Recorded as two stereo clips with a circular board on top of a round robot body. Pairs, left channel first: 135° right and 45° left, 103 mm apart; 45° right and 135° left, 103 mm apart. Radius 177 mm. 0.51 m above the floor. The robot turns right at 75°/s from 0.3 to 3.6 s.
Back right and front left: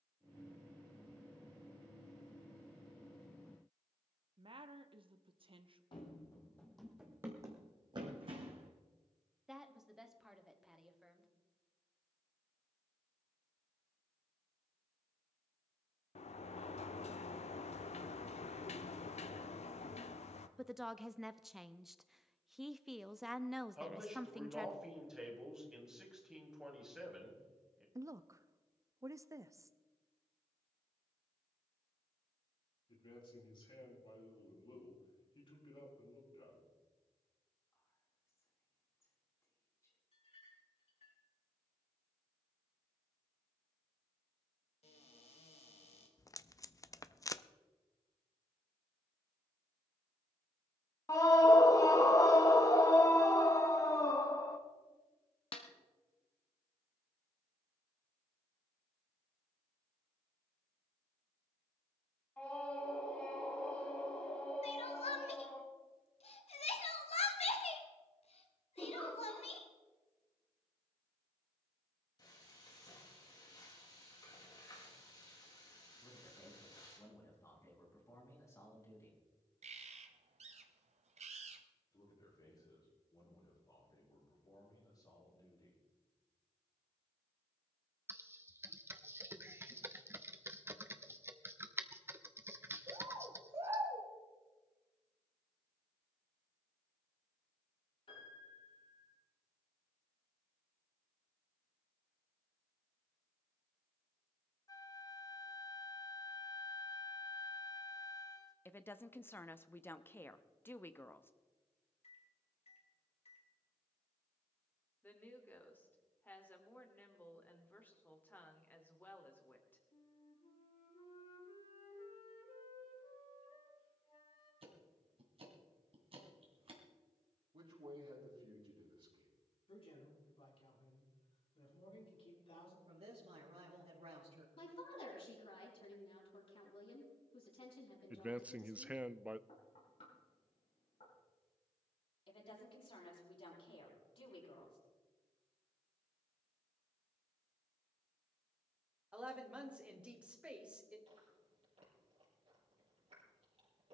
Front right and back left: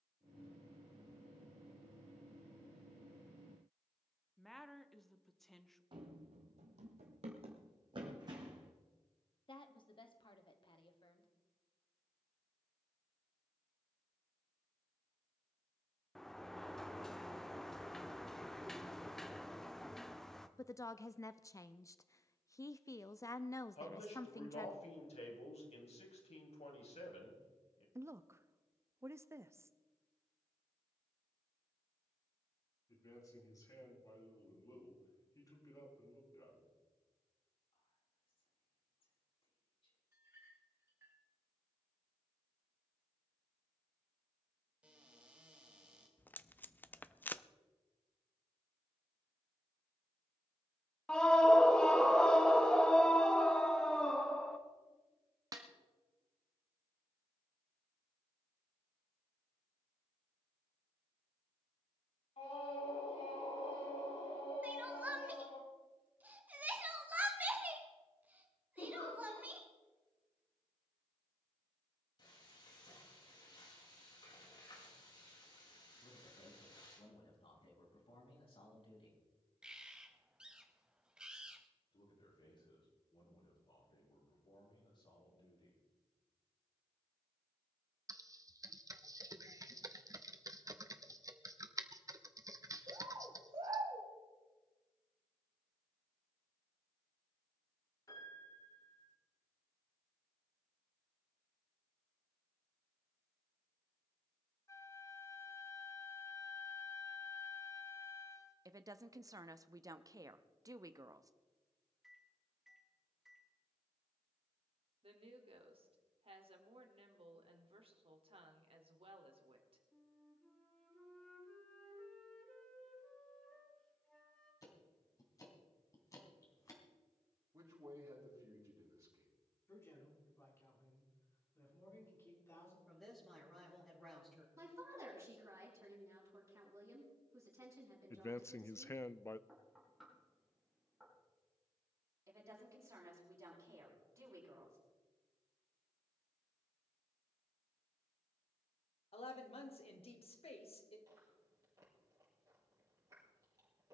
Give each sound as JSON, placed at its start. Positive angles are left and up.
{"t": 4.4, "sound": "a woman speaking", "azimuth_deg": 40, "distance_m": 1.2}
{"t": 5.9, "sound": "running footsteps", "azimuth_deg": 180, "distance_m": 1.5}
{"t": 9.5, "sound": "a woman speaking", "azimuth_deg": -40, "distance_m": 1.9}
{"t": 16.1, "sound": "a sliding door", "azimuth_deg": -130, "distance_m": 0.7}
{"t": 20.6, "sound": "a woman speaking", "azimuth_deg": -40, "distance_m": 0.7}
{"t": 23.8, "sound": "a man speaking", "azimuth_deg": -40, "distance_m": 3.5}
{"t": 27.9, "sound": "a woman speaking", "azimuth_deg": 85, "distance_m": 0.8}
{"t": 32.9, "sound": "a man speaking", "azimuth_deg": -100, "distance_m": 6.5}
{"t": 37.7, "sound": "whispering", "azimuth_deg": -75, "distance_m": 7.0}
{"t": 40.1, "sound": "a clink", "azimuth_deg": -160, "distance_m": 5.5}
{"t": 44.8, "sound": "a cupboard door", "azimuth_deg": -145, "distance_m": 2.5}
{"t": 46.2, "sound": "tape being pulled", "azimuth_deg": -105, "distance_m": 0.7}
{"t": 51.1, "sound": "a scream", "azimuth_deg": -120, "distance_m": 1.2}
{"t": 55.5, "sound": "a snare drum", "azimuth_deg": -170, "distance_m": 1.1}
{"t": 62.4, "sound": "a scream", "azimuth_deg": -60, "distance_m": 5.5}
{"t": 64.6, "sound": "crying", "azimuth_deg": -150, "distance_m": 1.5}
{"t": 68.8, "sound": "a giggle", "azimuth_deg": -60, "distance_m": 7.0}
{"t": 72.2, "sound": "frying", "azimuth_deg": -85, "distance_m": 5.0}
{"t": 76.0, "sound": "a man speaking", "azimuth_deg": -75, "distance_m": 5.5}
{"t": 79.6, "sound": "a bird", "azimuth_deg": 55, "distance_m": 0.8}
{"t": 81.9, "sound": "a man speaking", "azimuth_deg": -85, "distance_m": 9.0}
{"t": 88.1, "sound": "typing on a keyboard", "azimuth_deg": 100, "distance_m": 1.1}
{"t": 92.9, "sound": "a bird", "azimuth_deg": 95, "distance_m": 4.0}
{"t": 98.1, "sound": "a piano", "azimuth_deg": -100, "distance_m": 8.5}
{"t": 104.7, "sound": "a flute", "azimuth_deg": -95, "distance_m": 1.3}
{"t": 108.7, "sound": "a woman speaking", "azimuth_deg": 170, "distance_m": 0.9}
{"t": 112.0, "sound": "a microwave", "azimuth_deg": -140, "distance_m": 2.5}
{"t": 115.0, "sound": "a woman speaking", "azimuth_deg": 155, "distance_m": 2.0}
{"t": 119.9, "sound": "a flute", "azimuth_deg": -125, "distance_m": 7.0}
{"t": 124.6, "sound": "ticking", "azimuth_deg": 15, "distance_m": 2.5}
{"t": 127.5, "sound": "a man speaking", "azimuth_deg": 75, "distance_m": 5.5}
{"t": 129.7, "sound": "a man speaking", "azimuth_deg": -110, "distance_m": 7.5}
{"t": 132.9, "sound": "a man speaking", "azimuth_deg": 40, "distance_m": 4.0}
{"t": 134.6, "sound": "a woman speaking", "azimuth_deg": -165, "distance_m": 6.5}
{"t": 138.1, "sound": "a man speaking", "azimuth_deg": -20, "distance_m": 0.7}
{"t": 139.5, "sound": "knocking", "azimuth_deg": -135, "distance_m": 5.5}
{"t": 142.3, "sound": "a woman speaking", "azimuth_deg": -165, "distance_m": 7.0}
{"t": 149.1, "sound": "a woman speaking", "azimuth_deg": -35, "distance_m": 2.5}
{"t": 151.1, "sound": "chewing", "azimuth_deg": 75, "distance_m": 5.0}